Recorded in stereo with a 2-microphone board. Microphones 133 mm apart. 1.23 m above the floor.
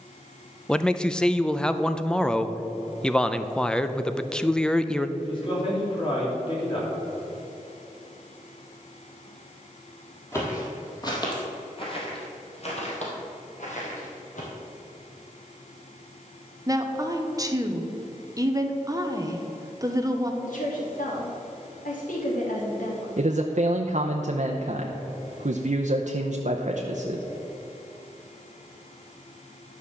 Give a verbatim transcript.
What makes you say you will have one tomorrow? Ivan inquired with a peculiar irritation. This will make you cry. Pick it up. Now I too, even I, the little one. The church itself. I speak of it as a devil. It is a failing common to mankind, whose views are tinged by prejudices.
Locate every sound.
0.7 s a man speaking: 5° left (ahead or behind), 0.5 m
5.2 s a man speaking: 40° left (ahead or behind), 3.5 m
10.3 s footsteps: 20° left (ahead or behind), 2.5 m; by 14.5 s 65° left (ahead or behind), 3 m
16.7 s a woman speaking: 25° right (ahead or behind), 1.0 m
20.4 s a woman speaking: 75° left (ahead or behind), 3 m
23.2 s a man speaking: 65° right (ahead or behind), 0.6 m